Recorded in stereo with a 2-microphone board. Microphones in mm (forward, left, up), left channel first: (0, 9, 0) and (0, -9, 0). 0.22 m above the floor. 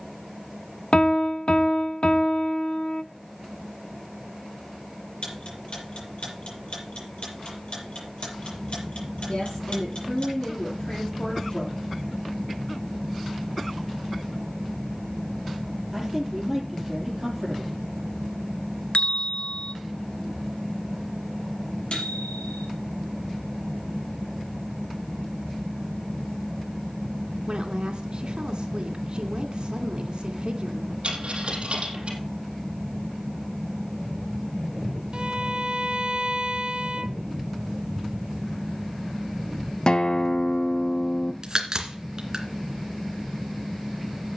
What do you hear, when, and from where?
0.9 s a piano: 60° left (ahead or behind), 0.7 m
5.2 s ticking: 70° left (ahead or behind), 7 m
9.3 s a woman speaking: 60° left (ahead or behind), 7 m
15.9 s a man speaking: centre (ahead or behind), 7 m
18.9 s a bell: 80° left, 0.5 m
21.9 s a microwave: 80° left, 4.5 m
27.5 s a woman speaking: 55° right (ahead or behind), 2.5 m
31.0 s a dropped coin: 65° right (ahead or behind), 4 m
35.1 s a violin: 50° right (ahead or behind), 0.6 m
39.9 s a guitar: 45° left (ahead or behind), 0.8 m
41.4 s a crack: 30° right (ahead or behind), 2.5 m